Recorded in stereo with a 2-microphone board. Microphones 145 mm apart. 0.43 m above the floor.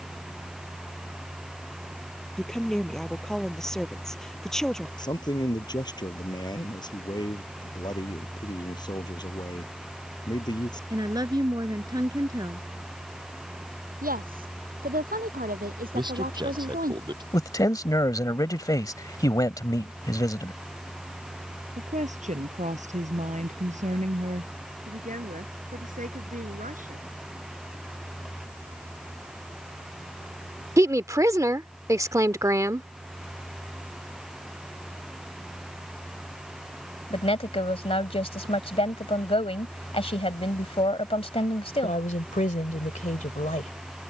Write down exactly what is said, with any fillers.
You come near me, I will call in the servants, the children. Something in the gesture of the man as he waved the bloody and pitying soldiers away made the youth. And I love you more than tongue can tell. Yes, but the funny part of it is that Mister the watch Jess wasn't going. Folded. With tense nerves and a rigid face, he went to meet his visitor. A question crossed his mind concerning her. To begin with, for the sake of being Russian. Keep me prisoner, exclaimed Graham. But Netica was now just as much bent upon going as she had been before upon standing still. I was imprisoned in the cage of life.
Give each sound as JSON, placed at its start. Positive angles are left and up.
{"t": 2.4, "sound": "a woman speaking", "side_deg": 5}
{"t": 5.0, "sound": "a man speaking", "side_deg": 30}
{"t": 10.9, "sound": "a woman speaking", "side_deg": -25}
{"t": 14.0, "sound": "a woman speaking", "side_deg": -75}
{"t": 15.9, "sound": "a man speaking", "side_deg": -30}
{"t": 17.3, "sound": "a man speaking", "side_deg": 25}
{"t": 21.8, "sound": "a woman speaking", "side_deg": -55}
{"t": 24.9, "sound": "a woman speaking", "side_deg": -65}
{"t": 30.8, "sound": "a woman speaking", "side_deg": -20}
{"t": 37.1, "sound": "a woman speaking", "side_deg": 40}
{"t": 41.8, "sound": "a woman speaking", "side_deg": 55}